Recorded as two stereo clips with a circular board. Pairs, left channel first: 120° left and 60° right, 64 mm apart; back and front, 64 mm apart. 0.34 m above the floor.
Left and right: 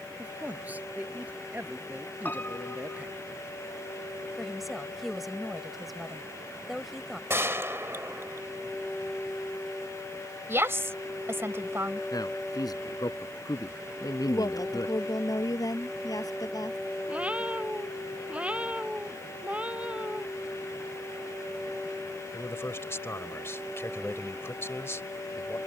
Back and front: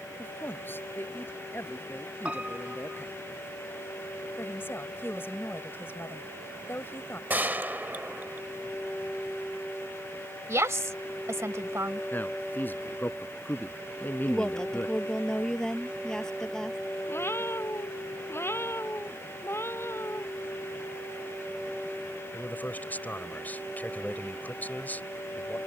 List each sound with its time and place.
0.2 s a man speaking: 125° right
2.2 s a piano: 70° left
4.4 s a woman speaking: 145° right
7.3 s a gunshot: 45° right
10.5 s a woman speaking: 25° right
12.1 s a man speaking: 120° left
14.3 s a woman speaking: 95° left
17.1 s a cat meowing: 130° right
22.3 s a man speaking: 135° left